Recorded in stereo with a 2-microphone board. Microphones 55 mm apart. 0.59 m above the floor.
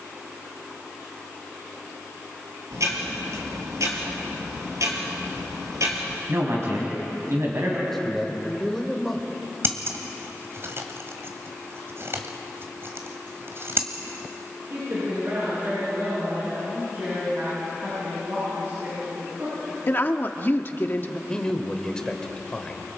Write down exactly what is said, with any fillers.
No, my turn. You had better breakfast, Pluto. Feeling your monk. And I want you to get into the... He knew what he expected to find.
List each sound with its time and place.
2.7 s ticking: 65° right (ahead or behind), 3.5 m
6.3 s a man speaking: 60° right (ahead or behind), 4 m
7.9 s a man speaking: 5° left (ahead or behind), 2.5 m
9.6 s scissors: 50° right (ahead or behind), 1.7 m
14.7 s a woman speaking: 45° right (ahead or behind), 10 m
19.9 s a woman speaking: 35° left (ahead or behind), 1.1 m
21.3 s a man speaking: 15° left (ahead or behind), 2 m